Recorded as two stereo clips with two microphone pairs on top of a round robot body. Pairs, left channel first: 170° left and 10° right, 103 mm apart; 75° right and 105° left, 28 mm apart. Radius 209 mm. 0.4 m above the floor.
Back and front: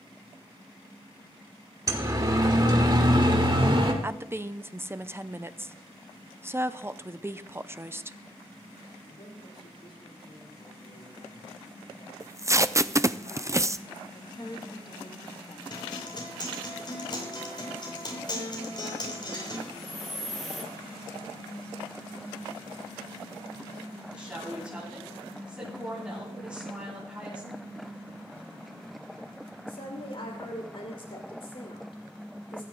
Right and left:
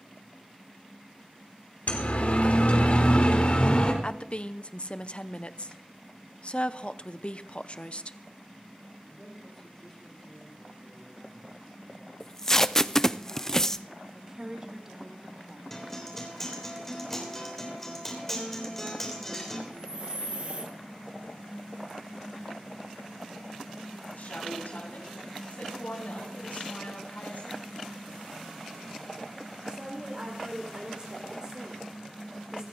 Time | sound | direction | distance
1.9 | a siren | 55° right | 2.5 m
4.0 | a woman speaking | 50° right | 0.9 m
9.0 | a man speaking | 155° right | 9 m
12.2 | tape being pulled | straight ahead | 0.7 m
14.1 | a woman speaking | 155° left | 1.4 m
15.7 | a guitar | 150° right | 4 m
19.7 | breathing | 75° left | 1.7 m
24.1 | a woman speaking | 90° right | 8.5 m
29.7 | a woman speaking | 150° left | 3 m